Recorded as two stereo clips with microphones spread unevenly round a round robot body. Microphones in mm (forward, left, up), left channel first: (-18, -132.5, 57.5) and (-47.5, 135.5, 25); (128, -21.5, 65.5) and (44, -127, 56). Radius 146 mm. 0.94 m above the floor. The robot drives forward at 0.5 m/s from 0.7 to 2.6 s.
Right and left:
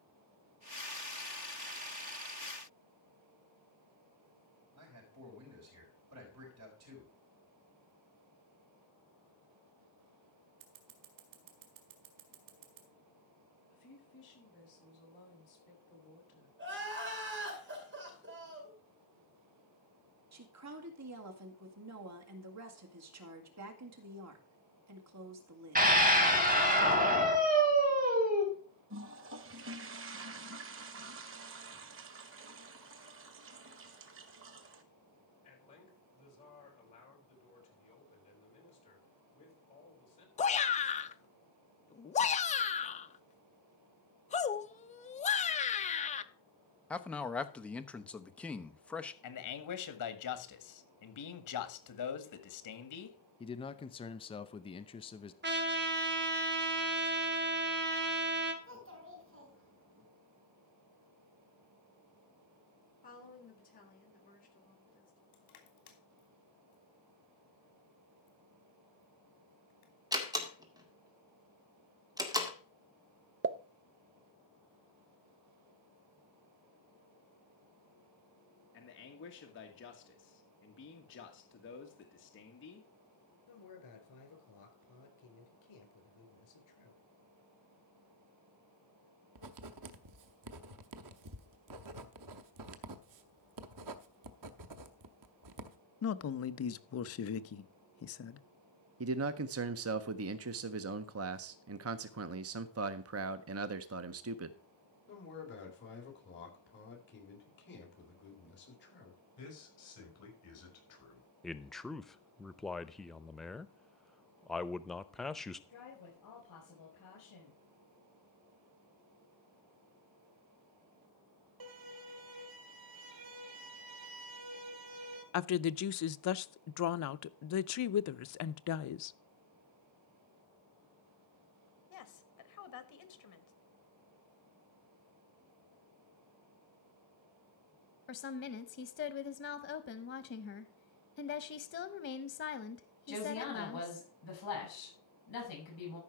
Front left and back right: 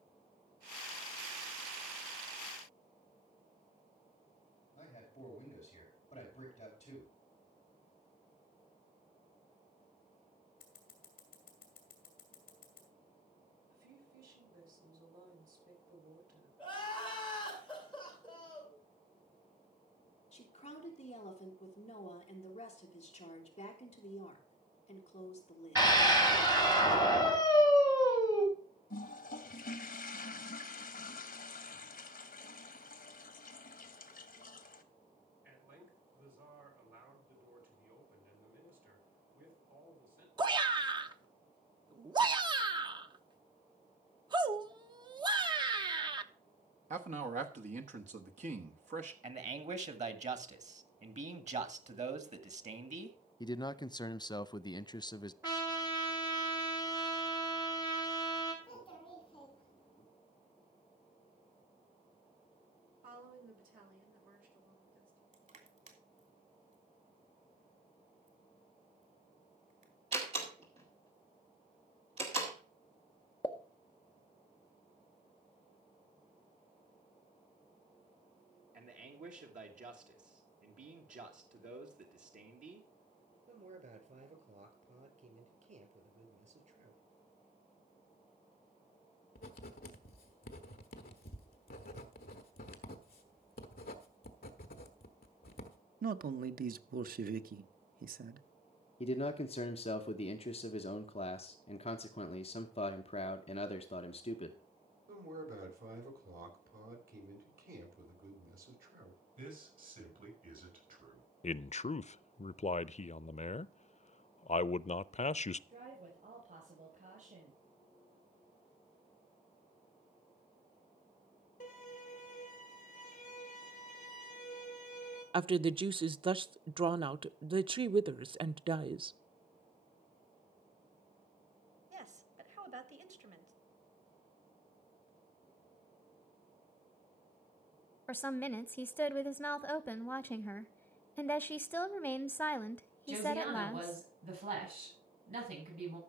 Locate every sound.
4.8 s a man speaking: 120° left, 6 m
10.6 s scissors: 75° left, 2 m
13.7 s a woman speaking: 135° right, 7.5 m
16.6 s crying: 145° left, 5 m
20.3 s a woman speaking: 105° left, 2 m
25.8 s a scream: 155° left, 5 m
28.9 s a toilet flushing: 55° left, 1.1 m
35.4 s a man speaking: 145° right, 6.5 m
40.4 s a shout: 145° right, 1.0 m
46.9 s a man speaking: 170° right, 1.0 m
49.2 s a man speaking: 100° right, 2.0 m
53.4 s a man speaking: 10° right, 0.7 m
55.4 s a trumpet: 150° left, 1.6 m
58.6 s a child speaking: 140° left, 4.5 m
63.0 s a woman speaking: 145° right, 3.5 m
65.3 s crushing: 105° right, 3 m
70.1 s a door slam: 175° left, 2.0 m
73.4 s a pop: 130° left, 0.6 m
78.7 s a man speaking: 130° right, 1.6 m
83.5 s a man speaking: 100° right, 5 m
89.3 s writing: 70° left, 0.8 m
96.0 s a man speaking: 125° right, 0.8 m
99.0 s a man speaking: 95° left, 0.7 m
105.1 s a man speaking: 135° right, 4.5 m
109.4 s a man speaking: 120° right, 6.5 m
111.4 s a man speaking: 10° left, 0.5 m
115.7 s a woman speaking: 100° right, 5 m
121.6 s a violin: 100° left, 2 m
125.3 s a woman speaking: 85° right, 0.6 m
131.9 s a woman speaking: 100° right, 1.8 m
138.1 s a woman speaking: 30° right, 0.6 m
143.1 s a woman speaking: 115° right, 8.5 m